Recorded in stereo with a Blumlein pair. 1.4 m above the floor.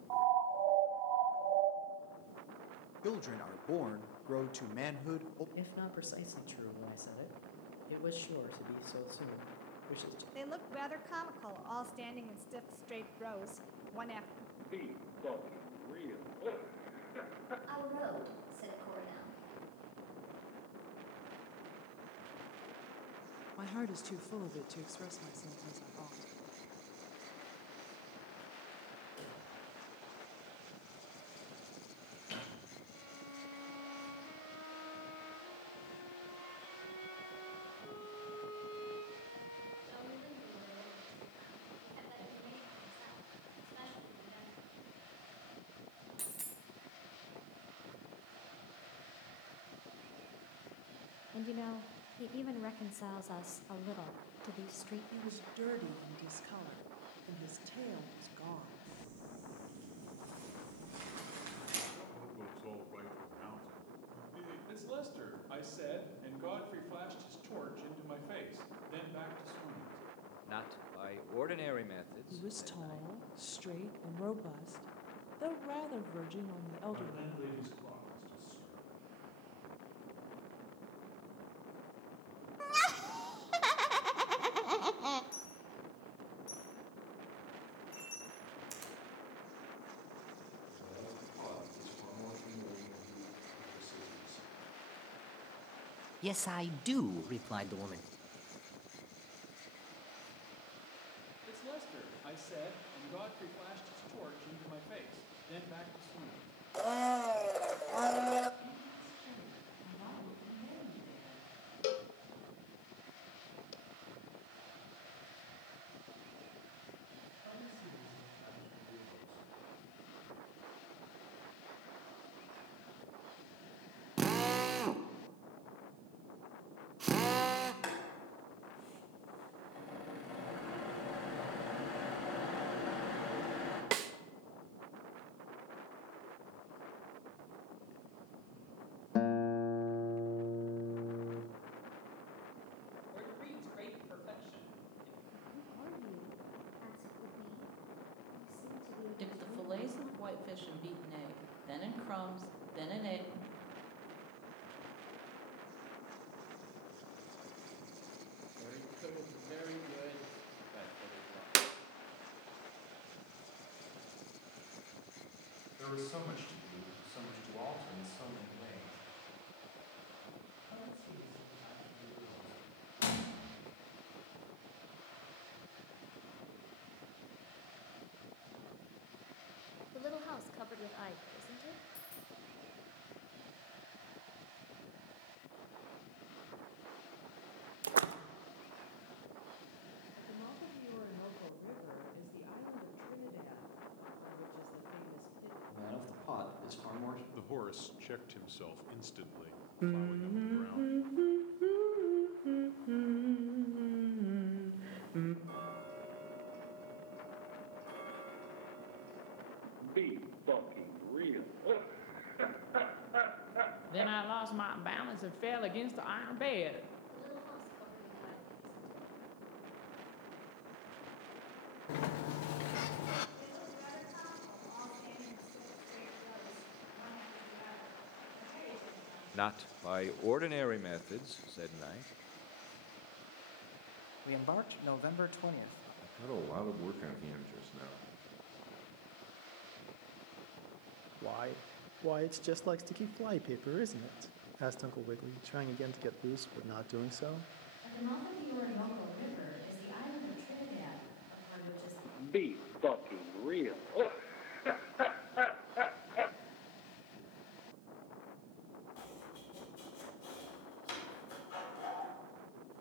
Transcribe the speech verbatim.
Children are born, grow to manhood. If not precisely true when I said it, it was sure to be so soon. Which is they look rather comical, all standing in stiff, straight rows, one after. Be fucking real. Our road, said Coronel. My heart is too full of it to express myself as I ought. And you know, he even reconciles us a little to these street. He was dirty and discolored, and his tail was gone. Hope it's all right around him. It's Lester, I said, and Godfrey flashed his torch into my face, then back to swimming. Not by ordinary methods. He was tall, straight, and robust, though rather verging on the elderly. My landlady's clock is just Yes, I do, replied the woman. It's Lester, I said, and Godfrey flashed his torch into my face, then back to swimming. Whitefish and beaten egg, then in crumbs, then in egg. Very good, very good. There was so much to do, so much to alter in so many ways. The little house covered with ivy, isn't it? The mouth of the Orinoco River is the island of Trinidad, which is the famous pit. The man of the pot is far more. The horse checked himself instantly, plowing up the ground. Be fucking real. Then I lost my balance and fell against the iron bed. Not by ordinary methods, said Knight. We embarked November twentieth. I've got a lot of work on hand just now. Why? Why, it's just like sticky flypaper, isn't it? Asked Uncle Wiggily, trying again to get loose, but not doing so. At the mouth of the Orinoco River is the island of Trinidad, upon which is... Be fucking real.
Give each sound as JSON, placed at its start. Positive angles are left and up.
{"t": 0.1, "sound": "a siren", "azimuth_deg": -40, "distance_m": 2.0}
{"t": 3.0, "sound": "a man speaking", "azimuth_deg": 45, "distance_m": 0.8}
{"t": 5.5, "sound": "a man speaking", "azimuth_deg": 70, "distance_m": 1.0}
{"t": 10.3, "sound": "a woman speaking", "azimuth_deg": -5, "distance_m": 0.8}
{"t": 14.4, "sound": "a man speaking", "azimuth_deg": 15, "distance_m": 1.9}
{"t": 17.7, "sound": "a woman speaking", "azimuth_deg": -65, "distance_m": 6.5}
{"t": 23.6, "sound": "a woman speaking", "azimuth_deg": 20, "distance_m": 1.0}
{"t": 29.2, "sound": "a drawer", "azimuth_deg": 50, "distance_m": 8.5}
{"t": 32.9, "sound": "a violin", "azimuth_deg": 50, "distance_m": 9.5}
{"t": 39.9, "sound": "a woman speaking", "azimuth_deg": -60, "distance_m": 6.5}
{"t": 46.2, "sound": "a dropped coin", "azimuth_deg": -5, "distance_m": 3.5}
{"t": 51.3, "sound": "a woman speaking", "azimuth_deg": 35, "distance_m": 0.9}
{"t": 55.1, "sound": "a woman speaking", "azimuth_deg": -60, "distance_m": 1.0}
{"t": 58.9, "sound": "crumpling", "azimuth_deg": -65, "distance_m": 7.0}
{"t": 61.9, "sound": "a man speaking", "azimuth_deg": 5, "distance_m": 4.0}
{"t": 64.7, "sound": "a man speaking", "azimuth_deg": -50, "distance_m": 3.5}
{"t": 70.5, "sound": "a man speaking", "azimuth_deg": 50, "distance_m": 0.8}
{"t": 72.3, "sound": "a woman speaking", "azimuth_deg": 25, "distance_m": 1.2}
{"t": 76.9, "sound": "a man speaking", "azimuth_deg": 50, "distance_m": 6.0}
{"t": 82.6, "sound": "laughter", "azimuth_deg": -5, "distance_m": 1.0}
{"t": 85.3, "sound": "a dropped coin", "azimuth_deg": 55, "distance_m": 9.0}
{"t": 88.7, "sound": "a finger snap", "azimuth_deg": -20, "distance_m": 3.5}
{"t": 90.7, "sound": "a man speaking", "azimuth_deg": 60, "distance_m": 4.0}
{"t": 96.2, "sound": "a man speaking", "azimuth_deg": 0, "distance_m": 0.5}
{"t": 101.5, "sound": "a man speaking", "azimuth_deg": 5, "distance_m": 3.5}
{"t": 106.7, "sound": "a blender", "azimuth_deg": 0, "distance_m": 0.7}
{"t": 108.6, "sound": "a woman speaking", "azimuth_deg": 55, "distance_m": 8.5}
{"t": 111.8, "sound": "a cowbell", "azimuth_deg": 50, "distance_m": 0.8}
{"t": 117.4, "sound": "a man speaking", "azimuth_deg": -70, "distance_m": 7.0}
{"t": 124.2, "sound": "a drill", "azimuth_deg": -20, "distance_m": 1.2}
{"t": 127.8, "sound": "boiling", "azimuth_deg": 35, "distance_m": 6.0}
{"t": 133.9, "sound": "a snare drum", "azimuth_deg": -35, "distance_m": 0.9}
{"t": 139.2, "sound": "a guitar", "azimuth_deg": 35, "distance_m": 1.7}
{"t": 143.1, "sound": "a man speaking", "azimuth_deg": 30, "distance_m": 6.0}
{"t": 145.3, "sound": "a woman speaking", "azimuth_deg": 50, "distance_m": 1.6}
{"t": 149.2, "sound": "a woman speaking", "azimuth_deg": -30, "distance_m": 3.0}
{"t": 153.3, "sound": "a thud", "azimuth_deg": -40, "distance_m": 4.0}
{"t": 158.6, "sound": "a woman speaking", "azimuth_deg": -35, "distance_m": 3.0}
{"t": 161.6, "sound": "a clap", "azimuth_deg": -35, "distance_m": 0.8}
{"t": 165.8, "sound": "a man speaking", "azimuth_deg": 35, "distance_m": 6.0}
{"t": 170.7, "sound": "a man speaking", "azimuth_deg": 50, "distance_m": 8.5}
{"t": 173.0, "sound": "a gunshot", "azimuth_deg": 65, "distance_m": 1.7}
{"t": 179.9, "sound": "a woman speaking", "azimuth_deg": 35, "distance_m": 1.3}
{"t": 181.9, "sound": "a dropped coin", "azimuth_deg": 45, "distance_m": 4.5}
{"t": 187.8, "sound": "a splash", "azimuth_deg": -70, "distance_m": 0.6}
{"t": 190.2, "sound": "a woman speaking", "azimuth_deg": 65, "distance_m": 1.0}
{"t": 195.7, "sound": "a man speaking", "azimuth_deg": 50, "distance_m": 3.0}
{"t": 197.3, "sound": "a man speaking", "azimuth_deg": 50, "distance_m": 0.9}
{"t": 199.8, "sound": "singing", "azimuth_deg": -40, "distance_m": 1.3}
{"t": 205.4, "sound": "ticking", "azimuth_deg": -55, "distance_m": 6.5}
{"t": 209.6, "sound": "a man speaking", "azimuth_deg": -70, "distance_m": 0.8}
{"t": 213.9, "sound": "a woman speaking", "azimuth_deg": 40, "distance_m": 0.7}
{"t": 217.1, "sound": "a woman speaking", "azimuth_deg": 45, "distance_m": 7.5}
{"t": 221.9, "sound": "a sliding door", "azimuth_deg": 50, "distance_m": 0.5}
{"t": 223.4, "sound": "a woman speaking", "azimuth_deg": 70, "distance_m": 7.0}
{"t": 229.3, "sound": "a man speaking", "azimuth_deg": 35, "distance_m": 0.5}
{"t": 234.2, "sound": "a man speaking", "azimuth_deg": 70, "distance_m": 0.5}
{"t": 236.0, "sound": "a man speaking", "azimuth_deg": -30, "distance_m": 1.5}
{"t": 241.2, "sound": "a man speaking", "azimuth_deg": -50, "distance_m": 0.5}
{"t": 247.8, "sound": "a woman speaking", "azimuth_deg": 70, "distance_m": 7.5}
{"t": 252.1, "sound": "a man speaking", "azimuth_deg": 25, "distance_m": 0.7}
{"t": 259.0, "sound": "chopping", "azimuth_deg": 50, "distance_m": 5.5}